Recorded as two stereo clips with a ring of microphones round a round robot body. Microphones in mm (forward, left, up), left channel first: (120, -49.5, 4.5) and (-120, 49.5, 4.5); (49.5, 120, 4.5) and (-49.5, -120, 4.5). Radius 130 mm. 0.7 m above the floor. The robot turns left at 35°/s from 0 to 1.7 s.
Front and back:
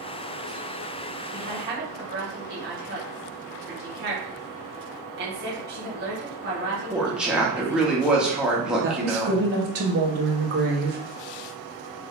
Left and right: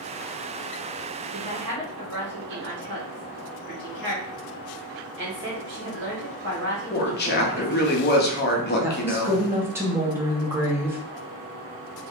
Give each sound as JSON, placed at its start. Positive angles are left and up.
{"t": 1.3, "sound": "a woman speaking", "azimuth_deg": -140, "distance_m": 1.4}
{"t": 6.9, "sound": "a woman speaking", "azimuth_deg": 75, "distance_m": 0.8}
{"t": 8.8, "sound": "a woman speaking", "azimuth_deg": 170, "distance_m": 0.8}